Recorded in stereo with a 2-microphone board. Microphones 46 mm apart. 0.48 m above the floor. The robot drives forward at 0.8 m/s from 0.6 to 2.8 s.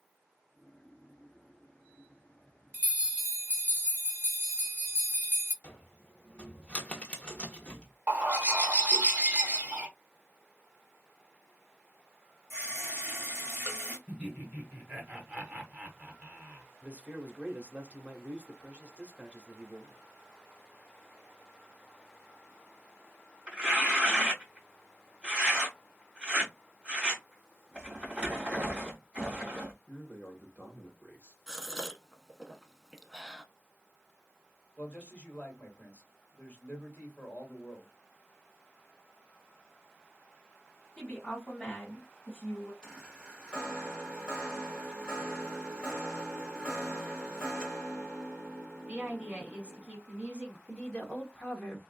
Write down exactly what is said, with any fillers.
His fear was greatest lest he might lose the precious dispatches that he bore. Here they are, the dominant race. Well, just as you like, my friends. There's liberty for all the world. You'd be awful mad if you were. The idea is to keep the music, to be the old proverb,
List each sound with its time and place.
2.7 s a bell: 45° right (ahead or behind), 0.5 m; by 5.5 s 40° right (ahead or behind), 0.6 m
5.6 s a cupboard door: 25° left (ahead or behind), 1.1 m
8.1 s a bird: 35° right (ahead or behind), 1.1 m
12.5 s a running tap: 45° right (ahead or behind), 1.2 m
14.1 s laughter: 35° right (ahead or behind), 1.0 m
16.8 s a man speaking: 35° right (ahead or behind), 0.8 m
23.5 s tearing paper: 20° right (ahead or behind), 2 m
29.9 s a man speaking: 30° left (ahead or behind), 1.0 m
31.5 s a gasp: 5° right (ahead or behind), 0.7 m
34.8 s a man speaking: 35° left (ahead or behind), 1.6 m
41.0 s a woman speaking: 20° left (ahead or behind), 2 m
42.8 s a chime: 15° right (ahead or behind), 2 m
48.9 s a woman speaking: 30° right (ahead or behind), 1.4 m
50.7 s a woman speaking: 20° left (ahead or behind), 1.1 m